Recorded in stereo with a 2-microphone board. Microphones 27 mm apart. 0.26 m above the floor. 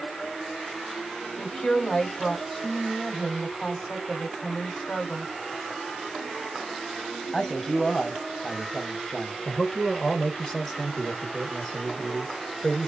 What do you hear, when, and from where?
1.4 s a woman speaking: 30° left (ahead or behind), 1.6 m
7.3 s a man speaking: 15° left (ahead or behind), 1.4 m
9.4 s a man speaking: 5° left (ahead or behind), 1.1 m